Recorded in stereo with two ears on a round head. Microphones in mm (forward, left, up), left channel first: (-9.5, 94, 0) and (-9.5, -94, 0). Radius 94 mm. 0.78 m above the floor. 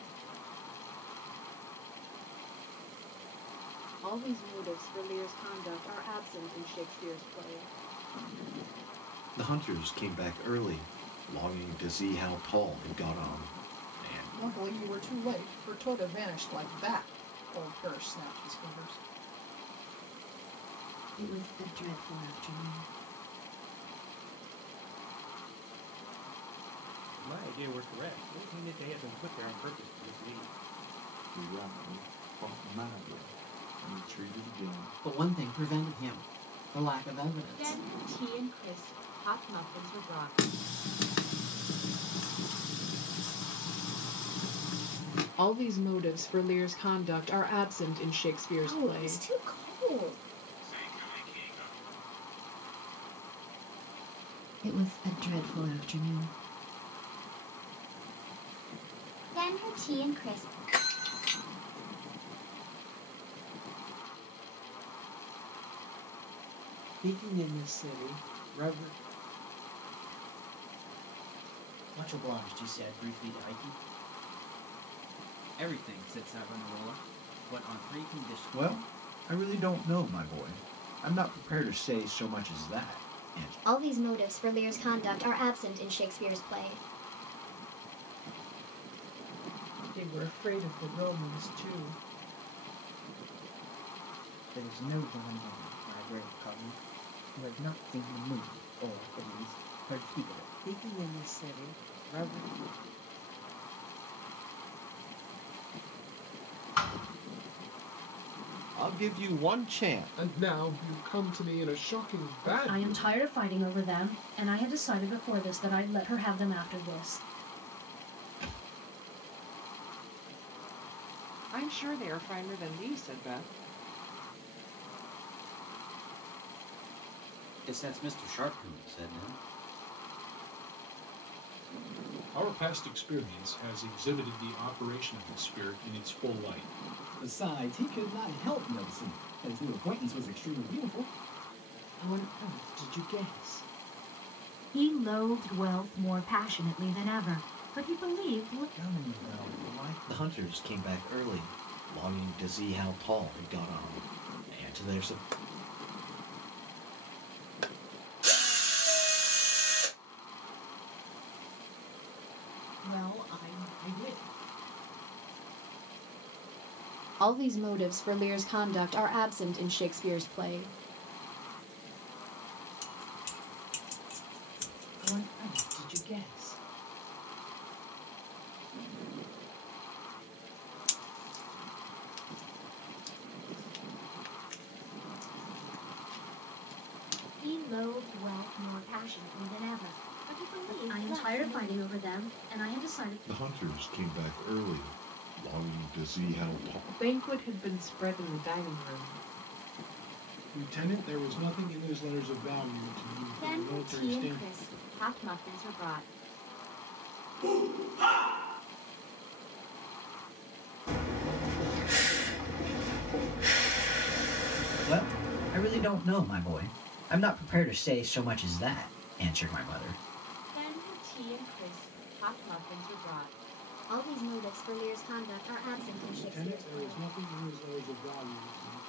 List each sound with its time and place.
4.0 s a woman speaking: 10° left (ahead or behind), 1.0 m
9.4 s a man speaking: 45° left (ahead or behind), 0.8 m
14.4 s a woman speaking: 20° right (ahead or behind), 0.9 m
21.2 s a woman speaking: 15° left (ahead or behind), 1.6 m
27.2 s a man speaking: 25° right (ahead or behind), 0.5 m
31.3 s a man speaking: 15° right (ahead or behind), 0.8 m
35.0 s a woman speaking: 10° left (ahead or behind), 1.7 m
37.6 s a woman speaking: 50° right (ahead or behind), 1.2 m
40.4 s a running tap: 65° left (ahead or behind), 0.5 m
45.4 s a woman speaking: 35° left (ahead or behind), 0.5 m
48.6 s a woman speaking: 40° right (ahead or behind), 1.0 m
50.6 s whispering: 25° left (ahead or behind), 0.7 m
54.6 s a woman speaking: 5° right (ahead or behind), 1.1 m
59.4 s a woman speaking: 5° left (ahead or behind), 1.6 m
60.7 s a bell: 40° left (ahead or behind), 0.7 m
67.0 s a woman speaking: 25° right (ahead or behind), 0.7 m
72.0 s a man speaking: 40° right (ahead or behind), 1.3 m
75.6 s a man speaking: centre (ahead or behind), 1.1 m
78.5 s a man speaking: 15° right (ahead or behind), 0.8 m
83.7 s a woman speaking: 35° right (ahead or behind), 0.9 m
90.0 s a woman speaking: 50° right (ahead or behind), 1.3 m
94.5 s a man speaking: 30° left (ahead or behind), 0.6 m
100.7 s a woman speaking: 15° left (ahead or behind), 0.5 m
106.8 s a thud: 75° left (ahead or behind), 1.1 m
108.8 s a man speaking: 30° right (ahead or behind), 0.5 m
110.2 s a man speaking: 55° left (ahead or behind), 0.7 m
112.4 s a woman speaking: 30° right (ahead or behind), 1.4 m
118.4 s a thud: 25° right (ahead or behind), 1.0 m
121.5 s a woman speaking: 5° left (ahead or behind), 0.6 m
127.7 s a man speaking: 5° right (ahead or behind), 1.4 m
132.3 s a man speaking: 35° right (ahead or behind), 1.0 m
137.2 s a man speaking: centre (ahead or behind), 1.1 m
142.0 s a woman speaking: 30° left (ahead or behind), 0.8 m
144.7 s a woman speaking: 10° left (ahead or behind), 1.7 m
148.8 s a man speaking: 10° left (ahead or behind), 0.8 m
150.1 s a man speaking: 25° right (ahead or behind), 0.8 m
155.3 s chopping: 50° right (ahead or behind), 0.6 m
158.2 s a drill: 35° right (ahead or behind), 1.2 m
162.8 s a woman speaking: 50° left (ahead or behind), 1.3 m
167.2 s a woman speaking: 20° right (ahead or behind), 0.5 m
172.8 s keys jangling: 60° left (ahead or behind), 0.9 m
175.0 s a woman speaking: centre (ahead or behind), 1.6 m
180.9 s a pop: 55° left (ahead or behind), 0.6 m
187.4 s a woman speaking: 15° right (ahead or behind), 0.9 m
190.7 s a woman speaking: 20° left (ahead or behind), 1.7 m
193.3 s a man speaking: 25° right (ahead or behind), 0.7 m
196.9 s a woman speaking: 5° left (ahead or behind), 1.5 m
200.5 s a man speaking: 35° left (ahead or behind), 1.4 m
203.4 s a woman speaking: 10° left (ahead or behind), 1.2 m
207.4 s a shout: 40° right (ahead or behind), 1.3 m
210.9 s breathing: 10° right (ahead or behind), 1.1 m
214.8 s a man speaking: 15° left (ahead or behind), 1.5 m
220.5 s a woman speaking: 50° left (ahead or behind), 1.1 m
223.9 s a woman speaking: 65° left (ahead or behind), 0.8 m
226.1 s a man speaking: 15° left (ahead or behind), 1.1 m